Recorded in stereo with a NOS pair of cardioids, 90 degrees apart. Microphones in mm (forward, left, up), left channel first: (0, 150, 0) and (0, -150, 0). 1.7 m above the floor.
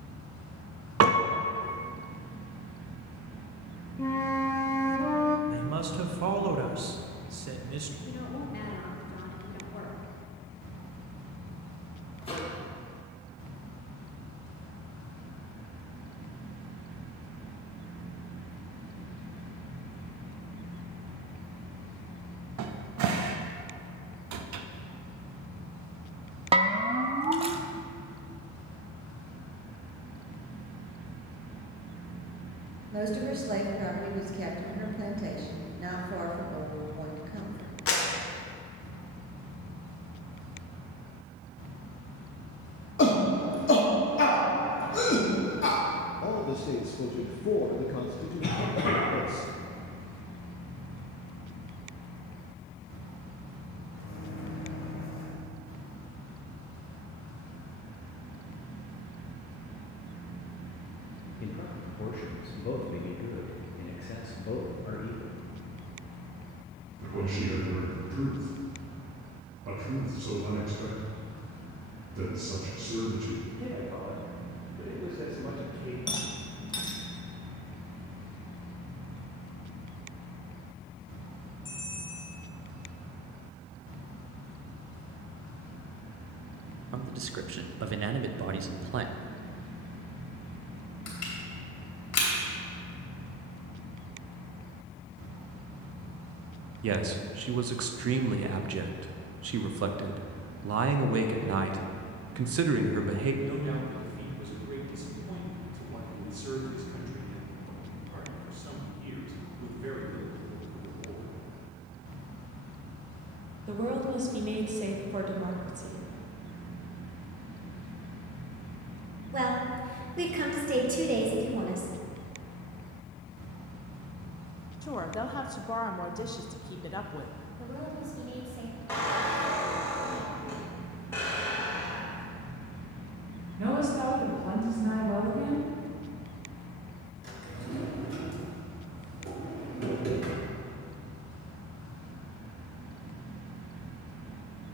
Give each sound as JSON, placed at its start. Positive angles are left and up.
{"t": 1.0, "sound": "a piano", "azimuth_deg": -55, "distance_m": 0.5}
{"t": 4.0, "sound": "a flute", "azimuth_deg": 10, "distance_m": 0.5}
{"t": 5.5, "sound": "a man speaking", "azimuth_deg": -60, "distance_m": 0.9}
{"t": 8.1, "sound": "a woman speaking", "azimuth_deg": 35, "distance_m": 1.3}
{"t": 12.2, "sound": "a microwave", "azimuth_deg": 20, "distance_m": 2.0}
{"t": 22.6, "sound": "a cupboard door", "azimuth_deg": -70, "distance_m": 0.7}
{"t": 26.5, "sound": "a bell", "azimuth_deg": -20, "distance_m": 0.5}
{"t": 32.9, "sound": "a woman speaking", "azimuth_deg": -30, "distance_m": 1.8}
{"t": 37.9, "sound": "a clap", "azimuth_deg": 50, "distance_m": 1.2}
{"t": 43.0, "sound": "a shout", "azimuth_deg": 40, "distance_m": 2.0}
{"t": 46.2, "sound": "a man speaking", "azimuth_deg": 50, "distance_m": 0.8}
{"t": 48.4, "sound": "a cough", "azimuth_deg": 40, "distance_m": 1.7}
{"t": 53.9, "sound": "a microwave", "azimuth_deg": 45, "distance_m": 1.3}
{"t": 61.4, "sound": "a man speaking", "azimuth_deg": 35, "distance_m": 0.8}
{"t": 67.0, "sound": "a man speaking", "azimuth_deg": -50, "distance_m": 2.5}
{"t": 73.5, "sound": "a man speaking", "azimuth_deg": -15, "distance_m": 1.5}
{"t": 76.1, "sound": "a rattle", "azimuth_deg": 15, "distance_m": 1.1}
{"t": 81.7, "sound": "a bell", "azimuth_deg": 40, "distance_m": 1.9}
{"t": 86.9, "sound": "a man speaking", "azimuth_deg": -45, "distance_m": 0.8}
{"t": 91.1, "sound": "crushing", "azimuth_deg": 65, "distance_m": 3.0}
{"t": 96.8, "sound": "a man speaking", "azimuth_deg": -50, "distance_m": 0.8}
{"t": 103.4, "sound": "a man speaking", "azimuth_deg": -55, "distance_m": 2.0}
{"t": 113.7, "sound": "a woman speaking", "azimuth_deg": -25, "distance_m": 1.3}
{"t": 119.3, "sound": "a woman speaking", "azimuth_deg": -25, "distance_m": 1.6}
{"t": 124.8, "sound": "a woman speaking", "azimuth_deg": 15, "distance_m": 0.7}
{"t": 127.6, "sound": "a woman speaking", "azimuth_deg": -25, "distance_m": 1.7}
{"t": 128.9, "sound": "a squeak", "azimuth_deg": 10, "distance_m": 2.0}
{"t": 133.6, "sound": "a woman speaking", "azimuth_deg": -55, "distance_m": 3.0}
{"t": 137.2, "sound": "a drawer", "azimuth_deg": -45, "distance_m": 2.5}